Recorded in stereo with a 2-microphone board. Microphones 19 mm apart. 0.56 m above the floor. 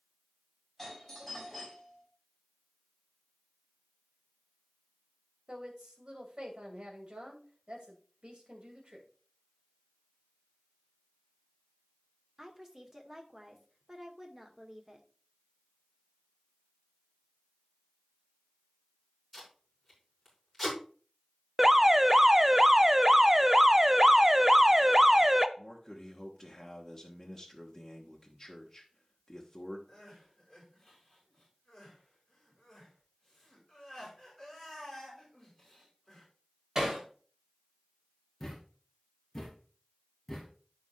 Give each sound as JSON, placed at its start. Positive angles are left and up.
{"t": 0.8, "sound": "a doorbell", "side_deg": 20, "distance_m": 4.5}
{"t": 5.5, "sound": "a woman speaking", "side_deg": -70, "distance_m": 3.0}
{"t": 12.4, "sound": "a woman speaking", "side_deg": -15, "distance_m": 1.8}
{"t": 19.3, "sound": "tape being pulled", "side_deg": 5, "distance_m": 5.0}
{"t": 21.6, "sound": "an alarm", "side_deg": -10, "distance_m": 0.5}
{"t": 25.6, "sound": "a man speaking", "side_deg": 20, "distance_m": 1.3}
{"t": 29.9, "sound": "crying", "side_deg": 15, "distance_m": 6.0}
{"t": 36.8, "sound": "hammering", "side_deg": -20, "distance_m": 3.5}
{"t": 38.4, "sound": "a thud", "side_deg": 15, "distance_m": 4.0}